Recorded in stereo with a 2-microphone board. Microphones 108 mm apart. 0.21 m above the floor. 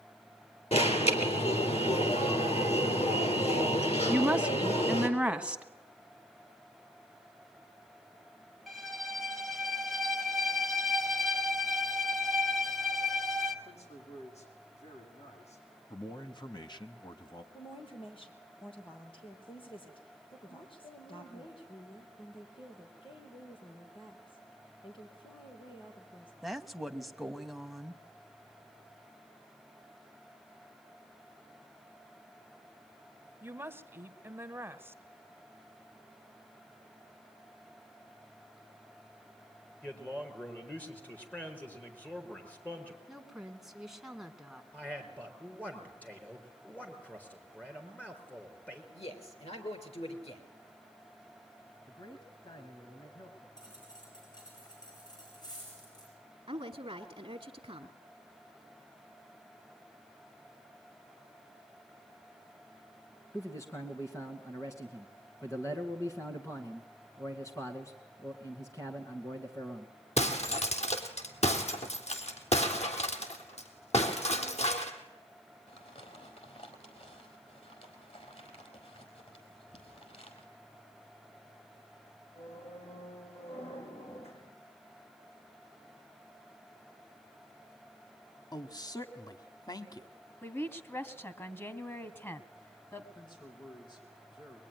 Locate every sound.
0.7 s an alarm: 70° left (ahead or behind), 3.5 m
4.1 s a woman speaking: 10° right (ahead or behind), 1.3 m
8.7 s a violin: centre (ahead or behind), 1.9 m
13.7 s a man speaking: 80° left, 8.5 m
15.9 s a man speaking: 45° left (ahead or behind), 1.5 m
17.5 s a woman speaking: 50° left (ahead or behind), 5.5 m
20.5 s a woman speaking: 50° left (ahead or behind), 5.5 m
26.4 s a woman speaking: centre (ahead or behind), 1.1 m
33.4 s a woman speaking: 20° right (ahead or behind), 1.2 m
39.8 s a man speaking: 15° left (ahead or behind), 4.5 m
43.1 s a woman speaking: 5° right (ahead or behind), 2 m
44.7 s a man speaking: 15° left (ahead or behind), 4.5 m
48.9 s a man speaking: 70° left (ahead or behind), 4.5 m
51.9 s a man speaking: 50° left (ahead or behind), 2.5 m
53.6 s a dropped coin: 40° left (ahead or behind), 8 m
56.5 s a woman speaking: 50° right (ahead or behind), 1.6 m
63.3 s a man speaking: 25° left (ahead or behind), 2 m
70.2 s breaking glass: 80° left, 3.5 m
75.7 s crumpling: 70° left (ahead or behind), 4.5 m
82.3 s a squeak: 75° left (ahead or behind), 6 m
88.5 s a woman speaking: 35° left (ahead or behind), 1.2 m
90.4 s a woman speaking: 20° left (ahead or behind), 1.9 m
93.2 s a man speaking: 45° left (ahead or behind), 8 m